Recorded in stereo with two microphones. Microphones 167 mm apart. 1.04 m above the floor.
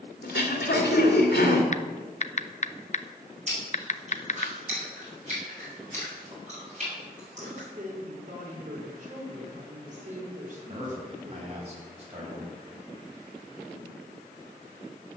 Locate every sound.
0.2 s throat clearing: 85° left, 2.5 m
1.7 s typing on a keyboard: 45° left (ahead or behind), 0.6 m
3.5 s chewing: 45° right (ahead or behind), 7 m
7.4 s a woman speaking: 50° right (ahead or behind), 4 m
10.7 s a man speaking: 45° right (ahead or behind), 5 m